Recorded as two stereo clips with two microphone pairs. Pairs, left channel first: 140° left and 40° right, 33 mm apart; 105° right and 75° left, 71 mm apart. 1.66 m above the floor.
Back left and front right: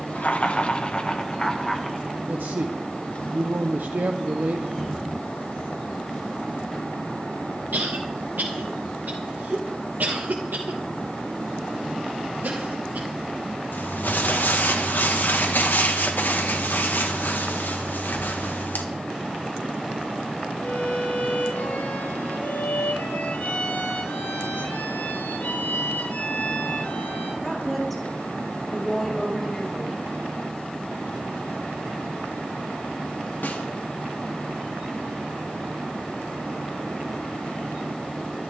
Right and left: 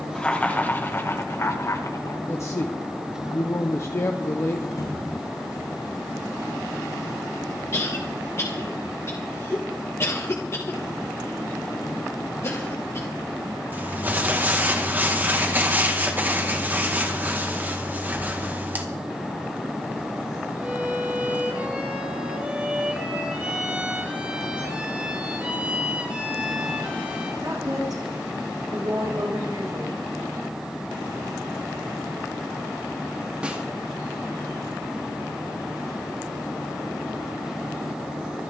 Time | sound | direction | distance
0.1 | laughter | straight behind | 2.0 m
2.3 | a man speaking | 55° right | 0.9 m
4.8 | a thud | 135° right | 9 m
7.7 | a cough | 55° right | 1.4 m
13.7 | crumpling | 140° left | 1.8 m
20.6 | a violin | 150° left | 4.5 m
27.4 | a woman speaking | 55° left | 5 m
33.4 | a snare drum | 150° left | 2 m